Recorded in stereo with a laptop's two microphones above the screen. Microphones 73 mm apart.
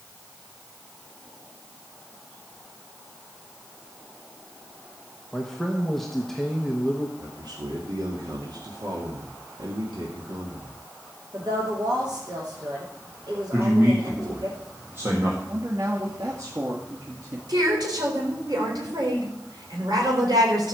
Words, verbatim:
My friend was detained in Liverpool. I persuaded the young countess to follow me, and we take her home. But though the walls still stood, it was Did only an empty brick. Say nothing. I wonder now what that's for. Here to show them we aren't afraid, and rattle the daggers to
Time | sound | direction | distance
5.3 | a man speaking | 5° left (ahead or behind) | 1.1 m
7.2 | a man speaking | 75° right (ahead or behind) | 2.5 m
11.3 | a woman speaking | 75° right (ahead or behind) | 3 m
13.5 | a man speaking | 35° right (ahead or behind) | 1.9 m
15.5 | a woman speaking | 55° right (ahead or behind) | 2.5 m
17.5 | a woman speaking | 65° right (ahead or behind) | 4 m